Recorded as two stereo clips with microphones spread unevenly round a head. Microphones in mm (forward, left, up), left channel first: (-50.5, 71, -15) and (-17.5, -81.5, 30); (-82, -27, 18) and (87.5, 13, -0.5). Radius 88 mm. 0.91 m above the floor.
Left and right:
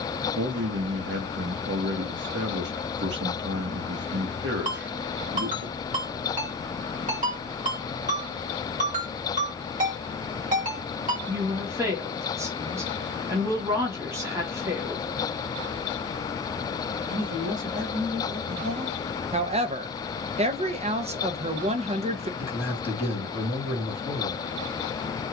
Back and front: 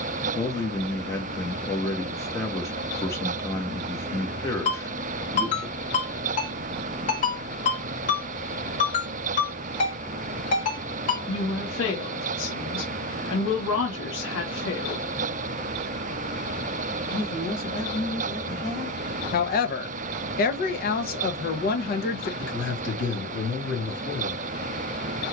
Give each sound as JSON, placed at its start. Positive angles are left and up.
{"t": 0.3, "sound": "a man speaking", "azimuth_deg": -90, "distance_m": 1.1}
{"t": 4.7, "sound": "a ringtone", "azimuth_deg": -120, "distance_m": 2.0}
{"t": 11.3, "sound": "a woman speaking", "azimuth_deg": -155, "distance_m": 1.5}
{"t": 17.1, "sound": "a man speaking", "azimuth_deg": -125, "distance_m": 1.7}
{"t": 19.3, "sound": "a woman speaking", "azimuth_deg": -135, "distance_m": 0.7}
{"t": 22.4, "sound": "a man speaking", "azimuth_deg": -160, "distance_m": 1.9}